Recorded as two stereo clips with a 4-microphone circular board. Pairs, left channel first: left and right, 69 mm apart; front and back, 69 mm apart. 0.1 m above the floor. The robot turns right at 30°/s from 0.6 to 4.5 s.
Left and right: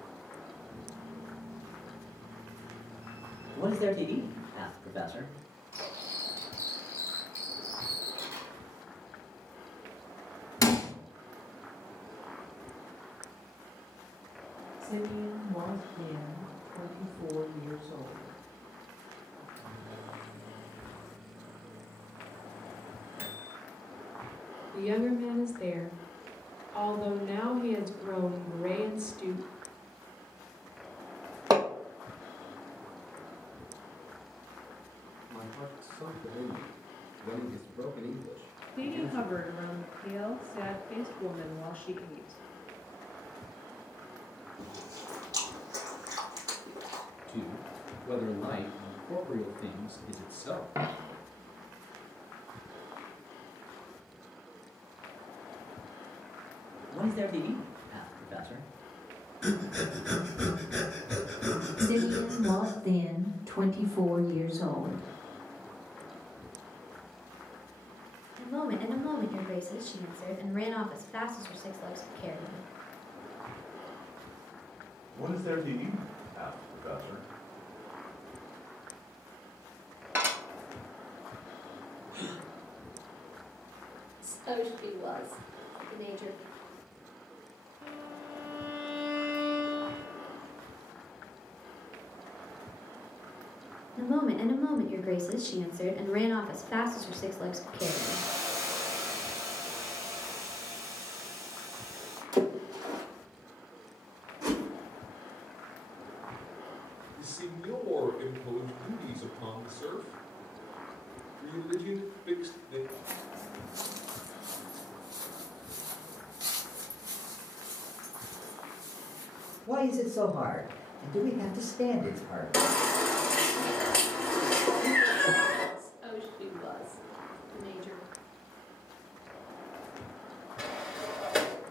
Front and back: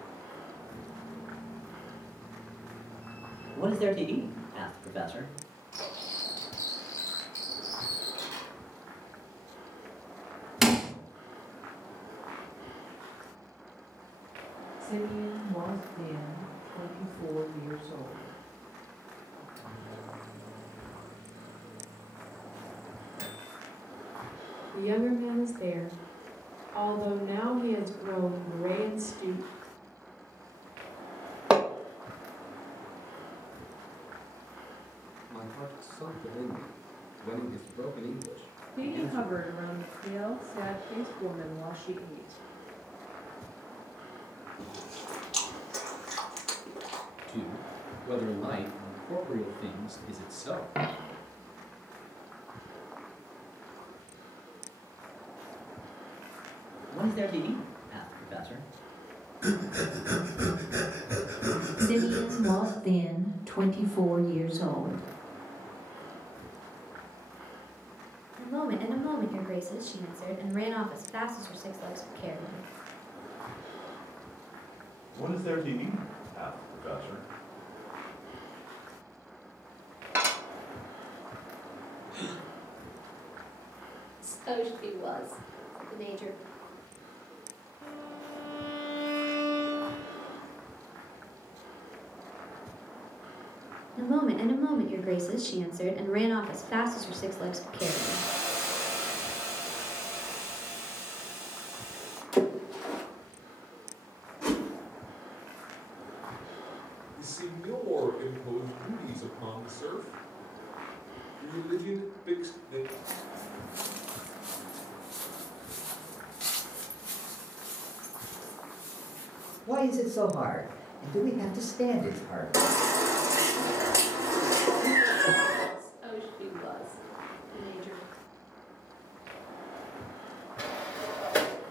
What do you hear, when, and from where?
3.5 s a man speaking: 115° right, 2.5 m; by 5.3 s 85° right, 2.5 m
5.7 s cutlery clinking: 55° right, 1.7 m
10.6 s a gunshot: 95° left, 0.5 m
14.8 s a woman speaking: 85° right, 2 m
19.4 s a microwave: 140° right, 1.5 m
24.7 s a woman speaking: 170° right, 1.7 m
31.5 s hammering: 105° right, 1.1 m
35.3 s a man speaking: 50° right, 1.9 m
38.8 s a woman speaking: 150° left, 1.9 m
44.6 s chewing: 85° right, 2 m
47.3 s a man speaking: 100° left, 1.4 m
50.8 s a dropped coin: 110° right, 0.7 m
56.9 s a man speaking: 110° right, 1.7 m
59.4 s breathing: 170° left, 1.7 m
61.8 s a woman speaking: 85° right, 2 m
68.4 s a woman speaking: 140° left, 1.1 m
75.1 s a man speaking: 80° right, 2.5 m
80.2 s dishes clattering: 135° right, 1.4 m
82.1 s a gasp: 105° right, 1.6 m
84.2 s a woman speaking: 75° right, 2.5 m
87.8 s a violin: 45° right, 1.7 m
94.0 s a woman speaking: 55° left, 1.2 m
97.8 s a hiss: 55° right, 2.5 m
102.3 s a splash: 90° right, 2.5 m
104.4 s a whoosh: 75° right, 2.5 m
107.2 s a man speaking: 150° right, 2.0 m
112.9 s footsteps: 155° right, 0.8 m; by 119.6 s 70° right, 4 m
119.7 s a man speaking: 80° right, 2 m
122.5 s a baby crying: 165° left, 1.7 m
125.8 s a woman speaking: straight behind, 1.3 m
130.6 s a sliding door: 20° right, 1.0 m